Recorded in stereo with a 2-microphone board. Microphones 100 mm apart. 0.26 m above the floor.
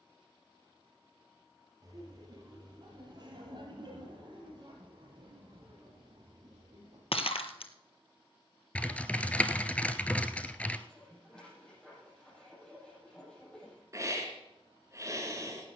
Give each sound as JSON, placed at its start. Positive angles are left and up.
{"t": 1.8, "sound": "laughter", "side_deg": -40, "distance_m": 7.5}
{"t": 7.1, "sound": "breaking glass", "side_deg": 80, "distance_m": 1.1}
{"t": 8.8, "sound": "typing on a keyboard", "side_deg": 15, "distance_m": 0.9}
{"t": 10.9, "sound": "dishes clattering", "side_deg": 5, "distance_m": 6.0}
{"t": 13.9, "sound": "a hiss", "side_deg": -30, "distance_m": 3.0}